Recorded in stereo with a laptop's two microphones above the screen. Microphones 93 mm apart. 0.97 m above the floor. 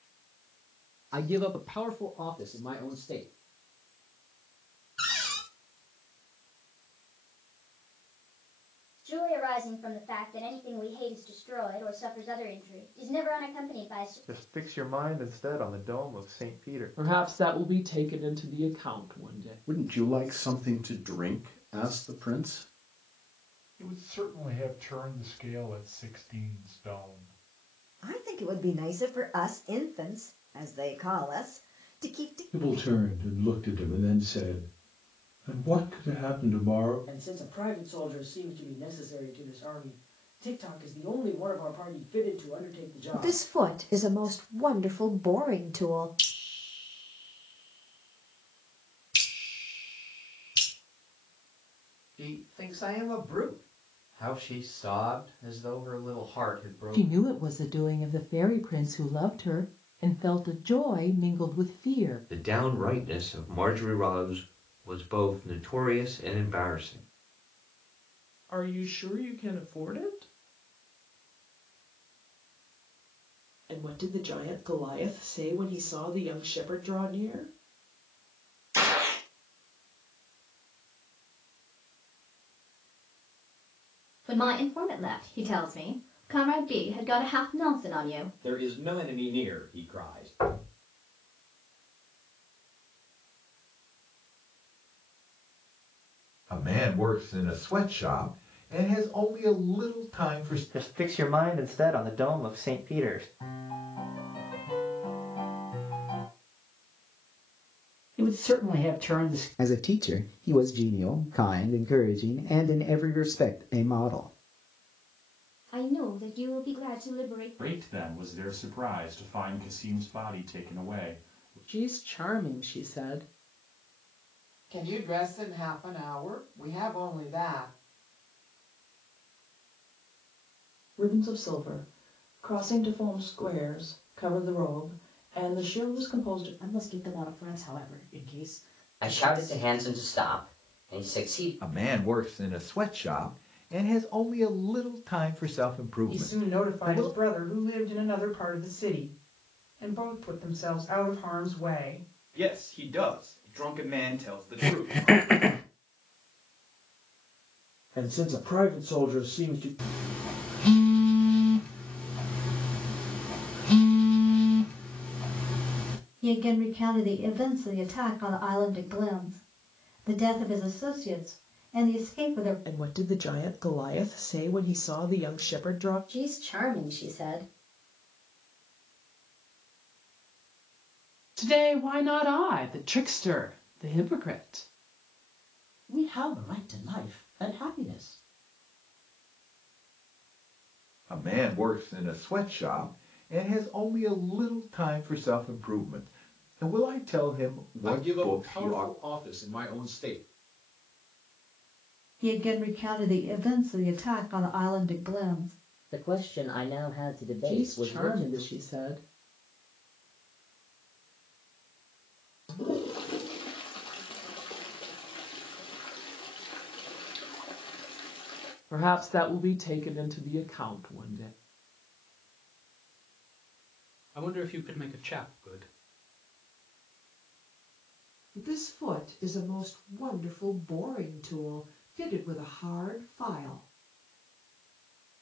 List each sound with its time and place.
1.1 s a man speaking: 35° right (ahead or behind), 0.5 m; by 3.3 s 65° left (ahead or behind), 1.1 m
5.0 s a cupboard door: centre (ahead or behind), 1.8 m
9.1 s a woman speaking: 35° left (ahead or behind), 1.1 m
14.3 s a man speaking: 30° right (ahead or behind), 0.7 m
17.0 s a woman speaking: 50° right (ahead or behind), 0.8 m
19.7 s a man speaking: 25° right (ahead or behind), 1.1 m
23.8 s a man speaking: 15° right (ahead or behind), 1.9 m
28.0 s a woman speaking: 35° right (ahead or behind), 0.7 m
32.5 s a man speaking: 30° left (ahead or behind), 1.2 m
37.1 s a man speaking: 65° left (ahead or behind), 1.5 m
43.1 s a woman speaking: 30° right (ahead or behind), 0.7 m
46.2 s dripping: 50° left (ahead or behind), 1.6 m
52.2 s a man speaking: 60° left (ahead or behind), 2 m
56.9 s a woman speaking: 45° left (ahead or behind), 0.6 m
62.3 s a man speaking: 10° right (ahead or behind), 1.7 m
68.5 s a woman speaking: 15° left (ahead or behind), 0.7 m
73.7 s a woman speaking: 65° right (ahead or behind), 1.2 m
78.7 s a gunshot: 30° right (ahead or behind), 1.0 m
84.3 s a woman speaking: 10° left (ahead or behind), 0.8 m
88.4 s a man speaking: 65° right (ahead or behind), 1.2 m
90.4 s knocking: 65° left (ahead or behind), 2 m
96.5 s a man speaking: 15° right (ahead or behind), 1.9 m
100.7 s a man speaking: 15° right (ahead or behind), 0.9 m
103.4 s a piano: 65° left (ahead or behind), 2.5 m
108.2 s a man speaking: 15° left (ahead or behind), 1.1 m
109.6 s a man speaking: 40° left (ahead or behind), 0.5 m
115.7 s a woman speaking: 65° left (ahead or behind), 1.1 m
117.6 s a man speaking: 40° right (ahead or behind), 1.0 m
121.7 s a woman speaking: 20° left (ahead or behind), 0.8 m
124.7 s a woman speaking: 65° left (ahead or behind), 2 m
131.0 s a woman speaking: 60° left (ahead or behind), 1.8 m
136.6 s a woman speaking: 25° left (ahead or behind), 0.9 m
139.0 s a man speaking: 55° left (ahead or behind), 2 m
141.6 s a man speaking: centre (ahead or behind), 0.8 m
146.1 s a woman speaking: 65° left (ahead or behind), 2 m
152.4 s a man speaking: 15° right (ahead or behind), 1.7 m
154.6 s throat clearing: 10° left (ahead or behind), 0.5 m
158.0 s a man speaking: 60° left (ahead or behind), 1.2 m
159.8 s a phone buzzing: 10° left (ahead or behind), 0.6 m
166.2 s a woman speaking: 15° right (ahead or behind), 2.0 m
172.7 s a woman speaking: 40° left (ahead or behind), 0.5 m
176.1 s a woman speaking: 15° right (ahead or behind), 2 m
181.4 s a woman speaking: 5° right (ahead or behind), 1.1 m
185.9 s a man speaking: 25° right (ahead or behind), 1.7 m
191.1 s a man speaking: 20° right (ahead or behind), 1.2 m
197.8 s a man speaking: 5° right (ahead or behind), 1.8 m
202.2 s a woman speaking: 20° right (ahead or behind), 1.3 m
205.9 s a man speaking: 45° left (ahead or behind), 0.5 m
207.4 s a woman speaking: 45° right (ahead or behind), 0.6 m
212.5 s a toilet flushing: 65° left (ahead or behind), 0.6 m
218.7 s a woman speaking: 35° left (ahead or behind), 0.5 m
224.2 s a man speaking: centre (ahead or behind), 0.7 m
228.3 s a woman speaking: 35° left (ahead or behind), 1.6 m